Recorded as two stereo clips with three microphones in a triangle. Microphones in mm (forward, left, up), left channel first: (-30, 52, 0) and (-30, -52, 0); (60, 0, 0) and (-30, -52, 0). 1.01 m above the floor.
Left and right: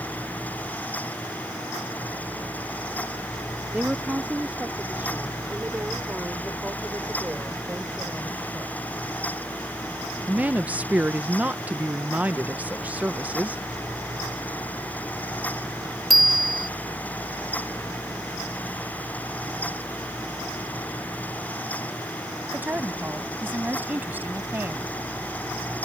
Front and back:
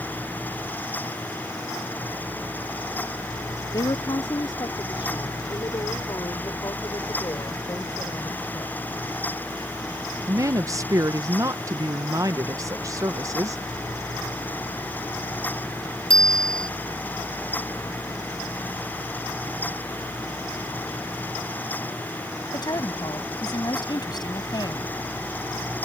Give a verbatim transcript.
They were passing inspected the shop, and the door was closed, but bolted at the door, then shut on its foot. A man of spirit is not to be reminded of such services. The totem pole is a most interesting affair.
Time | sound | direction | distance
3.7 | a woman speaking | 10° right | ?
10.3 | a woman speaking | 155° right | ?
16.1 | a bicycle bell | straight ahead | ?
22.5 | a woman speaking | 20° right | ?